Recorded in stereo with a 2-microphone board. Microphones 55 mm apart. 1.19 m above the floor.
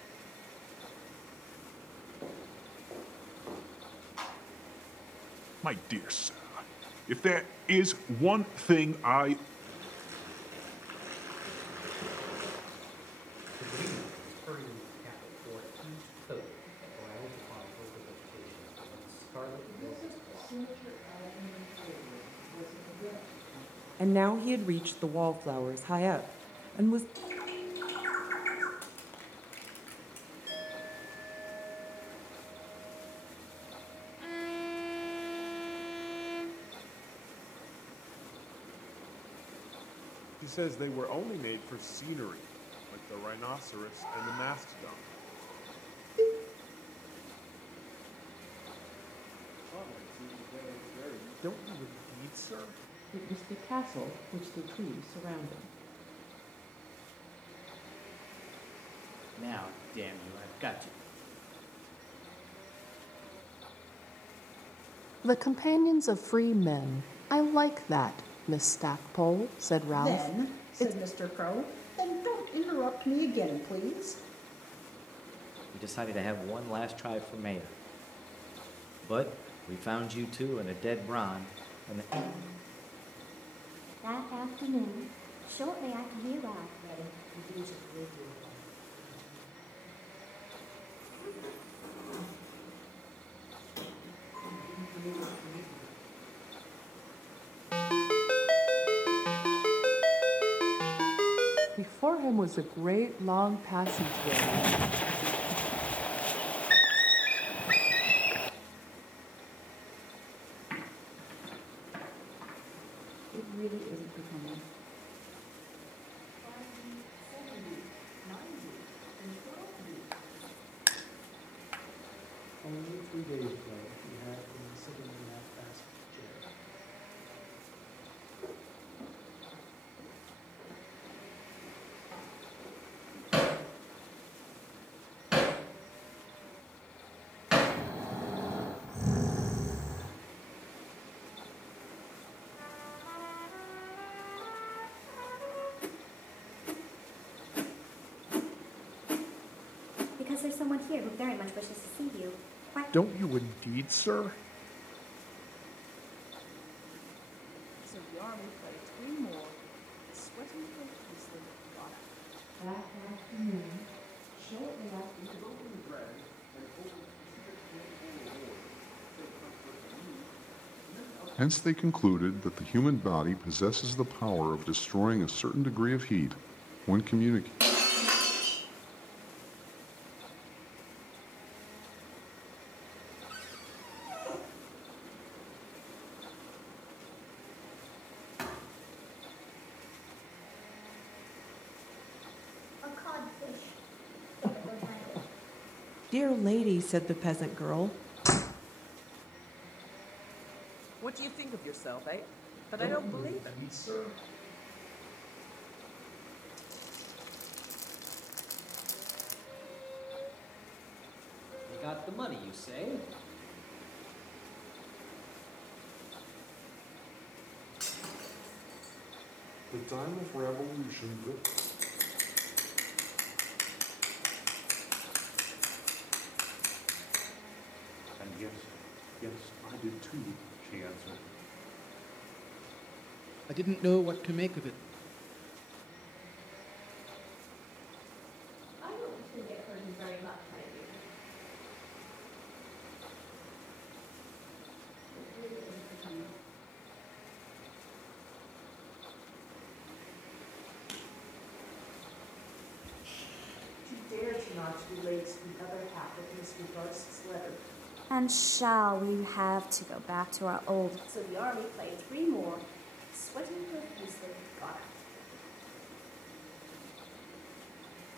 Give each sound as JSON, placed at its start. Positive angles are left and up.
{"t": 1.8, "sound": "footsteps", "side_deg": -30, "distance_m": 8.0}
{"t": 4.2, "sound": "a clap", "side_deg": 10, "distance_m": 7.5}
{"t": 5.6, "sound": "a man speaking", "side_deg": -15, "distance_m": 0.5}
{"t": 9.6, "sound": "crumpling", "side_deg": -50, "distance_m": 10.0}
{"t": 13.6, "sound": "a man speaking", "side_deg": -35, "distance_m": 5.5}
{"t": 19.7, "sound": "a woman speaking", "side_deg": -15, "distance_m": 9.5}
{"t": 24.0, "sound": "a woman speaking", "side_deg": -40, "distance_m": 0.9}
{"t": 27.1, "sound": "a bird", "side_deg": 65, "distance_m": 3.5}
{"t": 28.8, "sound": "crushing", "side_deg": 40, "distance_m": 3.0}
{"t": 30.5, "sound": "a clink", "side_deg": -45, "distance_m": 9.5}
{"t": 34.2, "sound": "a violin", "side_deg": 5, "distance_m": 0.6}
{"t": 40.4, "sound": "a man speaking", "side_deg": 65, "distance_m": 0.8}
{"t": 44.0, "sound": "a cat meowing", "side_deg": 80, "distance_m": 3.5}
{"t": 46.2, "sound": "a cowbell", "side_deg": -65, "distance_m": 0.8}
{"t": 49.7, "sound": "a man speaking", "side_deg": 15, "distance_m": 2.0}
{"t": 51.4, "sound": "a man speaking", "side_deg": -45, "distance_m": 1.1}
{"t": 53.1, "sound": "a woman speaking", "side_deg": -20, "distance_m": 1.4}
{"t": 59.4, "sound": "a man speaking", "side_deg": -30, "distance_m": 1.9}
{"t": 65.2, "sound": "a woman speaking", "side_deg": 65, "distance_m": 0.5}
{"t": 69.9, "sound": "a woman speaking", "side_deg": 80, "distance_m": 2.0}
{"t": 75.7, "sound": "a man speaking", "side_deg": 0, "distance_m": 1.0}
{"t": 82.1, "sound": "a snare drum", "side_deg": -35, "distance_m": 5.5}
{"t": 84.0, "sound": "a woman speaking", "side_deg": -40, "distance_m": 2.5}
{"t": 86.8, "sound": "a man speaking", "side_deg": -45, "distance_m": 5.0}
{"t": 91.0, "sound": "a sliding door", "side_deg": 65, "distance_m": 3.0}
{"t": 94.6, "sound": "a man speaking", "side_deg": -25, "distance_m": 10.0}
{"t": 97.7, "sound": "a ringtone", "side_deg": 20, "distance_m": 0.8}
{"t": 101.8, "sound": "a woman speaking", "side_deg": -70, "distance_m": 0.8}
{"t": 103.9, "sound": "a bird", "side_deg": 25, "distance_m": 0.5}
{"t": 110.7, "sound": "typing on a keyboard", "side_deg": 0, "distance_m": 9.0}
{"t": 113.3, "sound": "a woman speaking", "side_deg": -45, "distance_m": 1.6}
{"t": 116.4, "sound": "a woman speaking", "side_deg": -25, "distance_m": 4.0}
{"t": 120.1, "sound": "a crack", "side_deg": -35, "distance_m": 1.1}
{"t": 122.6, "sound": "a man speaking", "side_deg": 65, "distance_m": 2.5}
{"t": 128.4, "sound": "footsteps", "side_deg": 10, "distance_m": 8.5}
{"t": 133.3, "sound": "hammering", "side_deg": -10, "distance_m": 6.0}
{"t": 137.7, "sound": "snoring", "side_deg": -50, "distance_m": 7.5}
{"t": 142.6, "sound": "a trumpet", "side_deg": 35, "distance_m": 3.0}
{"t": 145.8, "sound": "a whoosh", "side_deg": 25, "distance_m": 1.8}
{"t": 150.2, "sound": "a woman speaking", "side_deg": -35, "distance_m": 3.0}
{"t": 152.9, "sound": "a man speaking", "side_deg": 40, "distance_m": 0.5}
{"t": 157.9, "sound": "a woman speaking", "side_deg": 70, "distance_m": 1.8}
{"t": 162.6, "sound": "a woman speaking", "side_deg": -25, "distance_m": 10.0}
{"t": 165.2, "sound": "a man speaking", "side_deg": 55, "distance_m": 3.0}
{"t": 171.4, "sound": "a man speaking", "side_deg": 20, "distance_m": 0.5}
{"t": 177.6, "sound": "breaking glass", "side_deg": -35, "distance_m": 8.5}
{"t": 183.3, "sound": "a cupboard door", "side_deg": 30, "distance_m": 4.5}
{"t": 188.4, "sound": "a thud", "side_deg": 0, "distance_m": 3.5}
{"t": 192.8, "sound": "a woman speaking", "side_deg": 55, "distance_m": 5.5}
{"t": 194.4, "sound": "a cough", "side_deg": 45, "distance_m": 0.7}
{"t": 196.1, "sound": "a woman speaking", "side_deg": 0, "distance_m": 0.9}
{"t": 198.2, "sound": "a door slam", "side_deg": 65, "distance_m": 0.5}
{"t": 201.0, "sound": "a woman speaking", "side_deg": 55, "distance_m": 0.8}
{"t": 202.8, "sound": "a man speaking", "side_deg": 70, "distance_m": 4.5}
{"t": 206.6, "sound": "frying", "side_deg": 70, "distance_m": 1.1}
{"t": 209.5, "sound": "a squeak", "side_deg": 5, "distance_m": 1.1}
{"t": 211.7, "sound": "a man speaking", "side_deg": 10, "distance_m": 2.5}
{"t": 217.8, "sound": "breaking glass", "side_deg": 5, "distance_m": 9.5}
{"t": 219.7, "sound": "a man speaking", "side_deg": -30, "distance_m": 3.0}
{"t": 221.4, "sound": "scissors", "side_deg": 55, "distance_m": 2.5}
{"t": 228.2, "sound": "a man speaking", "side_deg": 15, "distance_m": 2.5}
{"t": 233.5, "sound": "a man speaking", "side_deg": 0, "distance_m": 1.1}
{"t": 238.8, "sound": "a woman speaking", "side_deg": -20, "distance_m": 8.0}
{"t": 245.1, "sound": "a woman speaking", "side_deg": 65, "distance_m": 5.0}
{"t": 250.9, "sound": "writing", "side_deg": -5, "distance_m": 6.0}
{"t": 253.8, "sound": "a woman speaking", "side_deg": 50, "distance_m": 5.5}
{"t": 258.1, "sound": "a woman speaking", "side_deg": -70, "distance_m": 0.8}
{"t": 261.1, "sound": "a woman speaking", "side_deg": -40, "distance_m": 4.0}